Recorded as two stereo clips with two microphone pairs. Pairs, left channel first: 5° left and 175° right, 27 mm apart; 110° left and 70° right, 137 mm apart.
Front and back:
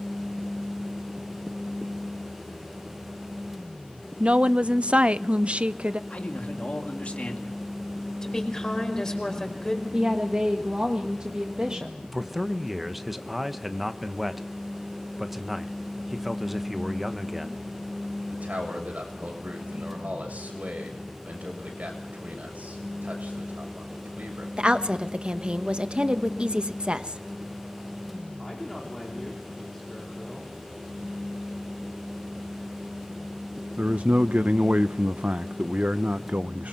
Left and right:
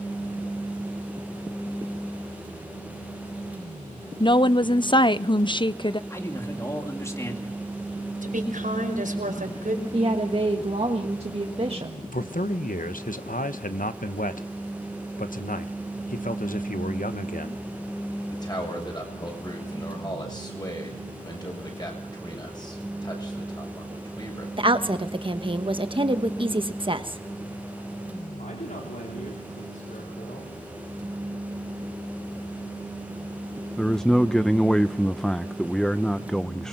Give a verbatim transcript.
No one was in sight whom she could... I do not at all understand. To be kind is worth a good... He had a vague longing to be a bishop. For thirty years, his eyes had not been wet. But tonight, he felt as if he were young again. The tower that upheld Ruth and Norhalis swayed, went over the gap between us, touched the top of the cleaver. The outset of the campaign was attended with easy success. I do not blame you, Sir Phil. There is no getting away from the fact that we are not going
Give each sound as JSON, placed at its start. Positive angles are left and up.
{"t": 4.2, "sound": "a woman speaking", "azimuth_deg": 155, "distance_m": 0.6}
{"t": 6.1, "sound": "a man speaking", "azimuth_deg": 40, "distance_m": 2.5}
{"t": 8.2, "sound": "a woman speaking", "azimuth_deg": -60, "distance_m": 5.0}
{"t": 9.9, "sound": "a woman speaking", "azimuth_deg": -115, "distance_m": 1.6}
{"t": 12.1, "sound": "a man speaking", "azimuth_deg": 105, "distance_m": 1.0}
{"t": 18.3, "sound": "a man speaking", "azimuth_deg": 165, "distance_m": 7.0}
{"t": 24.6, "sound": "a woman speaking", "azimuth_deg": -125, "distance_m": 1.2}
{"t": 28.4, "sound": "a man speaking", "azimuth_deg": 95, "distance_m": 4.0}
{"t": 33.8, "sound": "a man speaking", "azimuth_deg": -170, "distance_m": 0.6}